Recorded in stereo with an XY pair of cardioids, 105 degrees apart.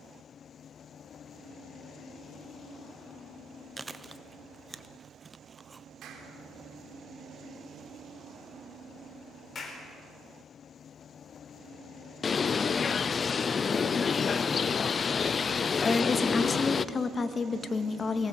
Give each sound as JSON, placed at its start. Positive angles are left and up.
{"t": 3.8, "sound": "chewing", "azimuth_deg": -20, "distance_m": 0.8}
{"t": 6.0, "sound": "a clap", "azimuth_deg": -70, "distance_m": 3.5}
{"t": 9.6, "sound": "a clap", "azimuth_deg": 35, "distance_m": 4.0}
{"t": 12.2, "sound": "a bird", "azimuth_deg": 40, "distance_m": 0.5}
{"t": 15.8, "sound": "a woman speaking", "azimuth_deg": 35, "distance_m": 1.5}